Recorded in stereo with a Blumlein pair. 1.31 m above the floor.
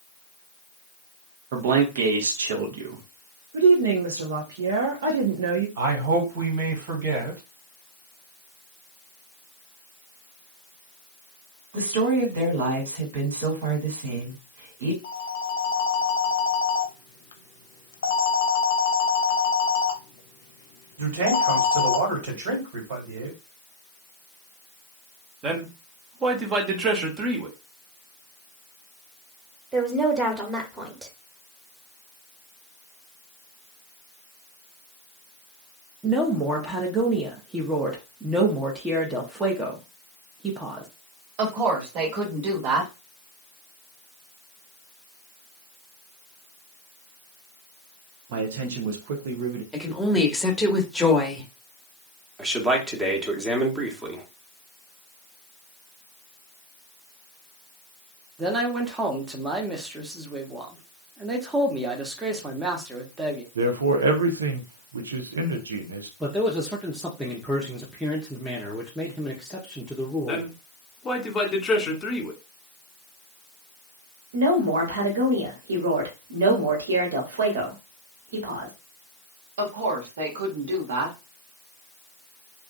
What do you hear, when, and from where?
1.5 s a man speaking: 55° right, 1.0 m
3.5 s a woman speaking: 60° right, 0.8 m
5.8 s a man speaking: 60° right, 1.9 m
11.7 s a woman speaking: 55° right, 2.0 m
15.0 s a phone ringing: 65° left, 0.7 m
21.0 s a man speaking: 55° right, 1.8 m
25.4 s a man speaking: 30° right, 1.1 m
29.7 s a woman speaking: 15° right, 1.3 m
36.0 s a woman speaking: 15° right, 0.9 m
41.4 s a woman speaking: 40° right, 1.5 m
48.3 s a man speaking: 50° right, 0.8 m
49.7 s a woman speaking: straight ahead, 1.3 m
52.4 s a man speaking: 15° right, 1.1 m
58.4 s a man speaking: 15° right, 1.0 m
63.5 s a man speaking: 65° right, 0.8 m
66.2 s a man speaking: 5° right, 0.8 m
70.3 s a man speaking: 20° left, 1.3 m
74.3 s a woman speaking: 60° right, 1.5 m
79.6 s a woman speaking: 55° right, 1.3 m